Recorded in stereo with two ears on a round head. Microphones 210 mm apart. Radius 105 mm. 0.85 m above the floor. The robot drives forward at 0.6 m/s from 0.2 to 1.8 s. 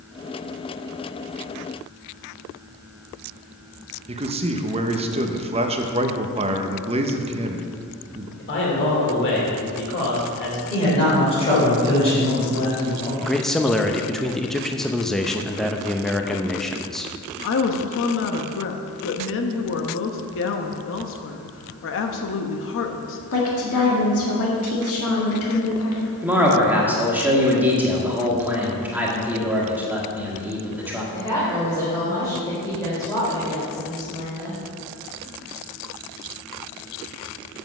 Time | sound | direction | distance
4.1 | a man speaking | 25° right (ahead or behind) | 0.7 m
8.4 | a man speaking | 50° left (ahead or behind) | 2.5 m
10.7 | a man speaking | 25° left (ahead or behind) | 3.5 m
13.2 | a man speaking | centre (ahead or behind) | 0.5 m
17.4 | a woman speaking | 55° left (ahead or behind) | 0.8 m
23.3 | a woman speaking | 65° left (ahead or behind) | 1.8 m
26.2 | a man speaking | 5° right (ahead or behind) | 1.5 m
31.1 | a woman speaking | 15° left (ahead or behind) | 3 m